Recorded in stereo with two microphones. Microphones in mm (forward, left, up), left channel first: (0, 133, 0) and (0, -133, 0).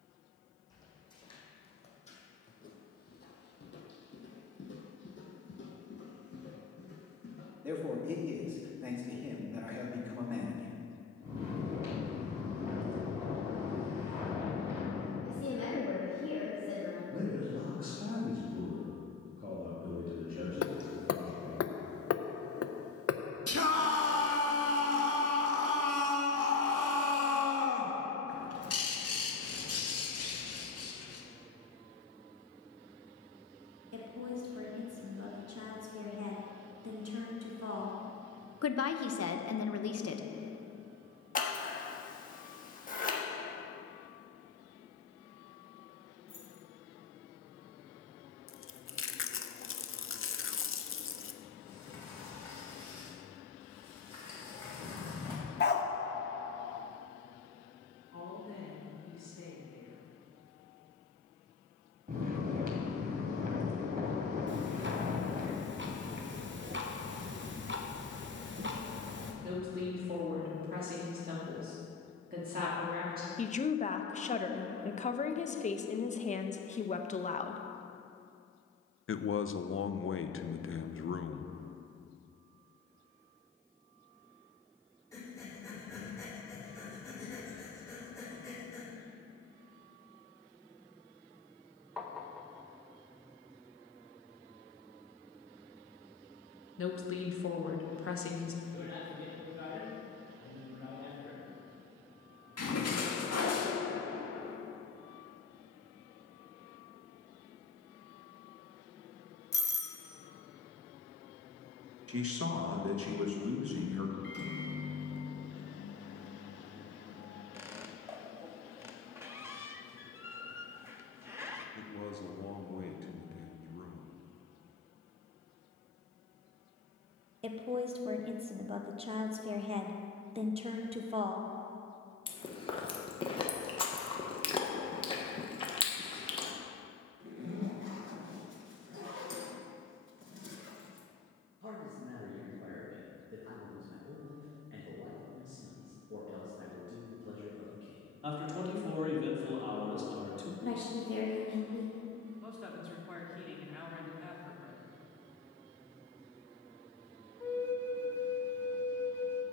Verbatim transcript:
Therefore, it is thanks to him that I have become a man again. I see him everywhere but here, said Ron. Let us lock Spivey's book, called out Billy to the judges. It poised for an instant above the child's fair head, then turned to fall. Goodbye, he said, and then released it. All day he stayed there. Milt leaned forward, pressing his temples, then sat erect. He drew back, shuddering, and covering his face in his hands, he wept aloud. It was a long way to Madame's room. Milt leaned forward, pressing his She saw that she was losing her. It was a long way to Madame's room. It poised for an instant above the child's fair head, then turned to fall. After twenty-four eventful hours, our two... I should be very angry. Most ovens require heating an hour and a half for bread.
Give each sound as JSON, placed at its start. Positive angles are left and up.
{"t": 0.7, "sound": "footsteps", "side_deg": 15, "distance_m": 2.0}
{"t": 7.6, "sound": "a man speaking", "side_deg": -10, "distance_m": 2.0}
{"t": 11.2, "sound": "snoring", "side_deg": -10, "distance_m": 4.0}
{"t": 15.2, "sound": "a woman speaking", "side_deg": 55, "distance_m": 1.3}
{"t": 17.1, "sound": "a man speaking", "side_deg": -35, "distance_m": 1.7}
{"t": 20.6, "sound": "hammering", "side_deg": 60, "distance_m": 0.6}
{"t": 23.5, "sound": "a scream", "side_deg": -60, "distance_m": 1.5}
{"t": 28.3, "sound": "a bird", "side_deg": 65, "distance_m": 1.1}
{"t": 33.9, "sound": "a woman speaking", "side_deg": -65, "distance_m": 1.5}
{"t": 38.6, "sound": "a woman speaking", "side_deg": 65, "distance_m": 0.7}
{"t": 41.4, "sound": "scissors", "side_deg": 30, "distance_m": 1.4}
{"t": 46.3, "sound": "keys jangling", "side_deg": -25, "distance_m": 2.5}
{"t": 48.5, "sound": "chewing", "side_deg": 50, "distance_m": 0.6}
{"t": 51.4, "sound": "a sliding door", "side_deg": 10, "distance_m": 3.0}
{"t": 55.6, "sound": "a dog barking", "side_deg": 40, "distance_m": 0.8}
{"t": 58.1, "sound": "a woman speaking", "side_deg": 80, "distance_m": 3.0}
{"t": 62.1, "sound": "snoring", "side_deg": -35, "distance_m": 1.7}
{"t": 64.5, "sound": "ticking", "side_deg": -45, "distance_m": 1.0}
{"t": 69.4, "sound": "a woman speaking", "side_deg": -35, "distance_m": 1.6}
{"t": 73.4, "sound": "a woman speaking", "side_deg": 25, "distance_m": 0.7}
{"t": 79.1, "sound": "a man speaking", "side_deg": 50, "distance_m": 0.6}
{"t": 85.1, "sound": "breathing", "side_deg": 10, "distance_m": 4.0}
{"t": 92.0, "sound": "tapping", "side_deg": -5, "distance_m": 0.8}
{"t": 96.8, "sound": "a woman speaking", "side_deg": 55, "distance_m": 1.2}
{"t": 98.7, "sound": "a man speaking", "side_deg": 40, "distance_m": 4.0}
{"t": 102.6, "sound": "a splash", "side_deg": 65, "distance_m": 2.0}
{"t": 109.5, "sound": "a doorbell", "side_deg": 10, "distance_m": 0.7}
{"t": 112.1, "sound": "a man speaking", "side_deg": -60, "distance_m": 1.2}
{"t": 114.2, "sound": "a microwave", "side_deg": 40, "distance_m": 1.3}
{"t": 117.5, "sound": "a squeak", "side_deg": -10, "distance_m": 0.7}
{"t": 121.8, "sound": "a man speaking", "side_deg": 40, "distance_m": 0.8}
{"t": 127.4, "sound": "a woman speaking", "side_deg": -20, "distance_m": 0.6}
{"t": 132.3, "sound": "chewing", "side_deg": 20, "distance_m": 1.0}
{"t": 137.2, "sound": "a zipper", "side_deg": -45, "distance_m": 1.2}
{"t": 141.6, "sound": "a man speaking", "side_deg": -45, "distance_m": 1.5}
{"t": 148.2, "sound": "a man speaking", "side_deg": -25, "distance_m": 2.5}
{"t": 150.6, "sound": "a woman speaking", "side_deg": 45, "distance_m": 1.3}
{"t": 152.4, "sound": "a man speaking", "side_deg": -5, "distance_m": 2.5}
{"t": 157.4, "sound": "a flute", "side_deg": 10, "distance_m": 0.7}